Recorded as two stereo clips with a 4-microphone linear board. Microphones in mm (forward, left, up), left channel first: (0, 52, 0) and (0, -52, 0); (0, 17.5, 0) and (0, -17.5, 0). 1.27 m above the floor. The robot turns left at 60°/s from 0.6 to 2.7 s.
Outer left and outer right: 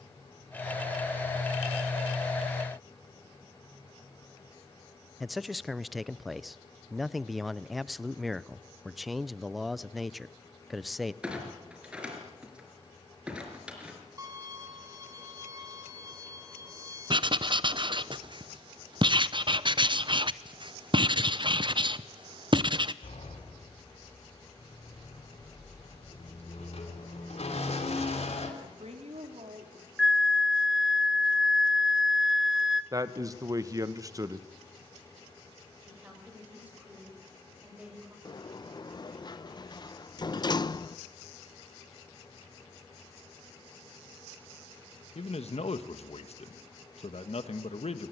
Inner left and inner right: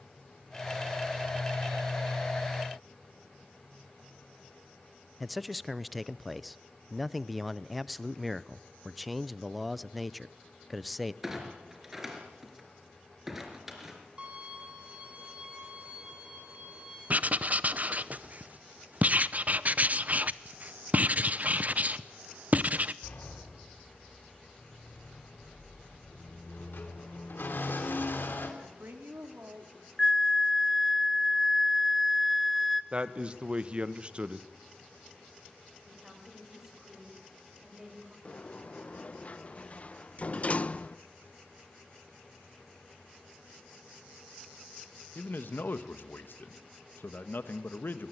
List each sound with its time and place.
5.2 s a man speaking: centre (ahead or behind), 0.5 m
11.2 s a clunk: 10° right (ahead or behind), 4 m
14.2 s a violin: 30° right (ahead or behind), 3.5 m
17.1 s writing: 45° right (ahead or behind), 0.6 m
23.0 s a sliding door: 70° left (ahead or behind), 3 m
28.6 s a woman speaking: 75° right (ahead or behind), 3 m
30.0 s a flute: centre (ahead or behind), 0.9 m
32.9 s a man speaking: 30° right (ahead or behind), 1.1 m
35.9 s a woman speaking: 15° right (ahead or behind), 7 m
38.2 s a sliding door: 40° left (ahead or behind), 0.5 m
45.1 s a man speaking: 70° left (ahead or behind), 1.4 m